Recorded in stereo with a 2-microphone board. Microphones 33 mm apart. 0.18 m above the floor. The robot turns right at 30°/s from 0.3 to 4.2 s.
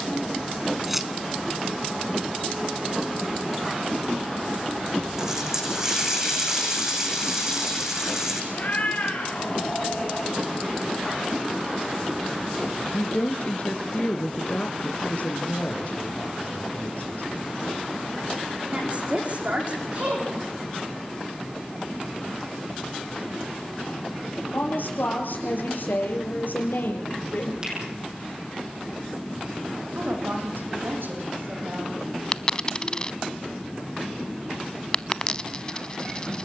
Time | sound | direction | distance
0.8 | keys jangling | 5° right (ahead or behind) | 1.0 m
5.2 | a running tap | 15° right (ahead or behind) | 8 m
8.5 | a cat meowing | 45° left (ahead or behind) | 6 m
12.9 | a woman speaking | 45° left (ahead or behind) | 2 m
15.0 | a man speaking | 55° left (ahead or behind) | 5 m
18.7 | a woman speaking | 40° right (ahead or behind) | 9 m
24.5 | a woman speaking | 70° left (ahead or behind) | 5 m
27.6 | a finger snap | 20° right (ahead or behind) | 7.5 m
29.9 | a woman speaking | 80° right | 8.5 m
32.3 | a dropped coin | 25° left (ahead or behind) | 0.6 m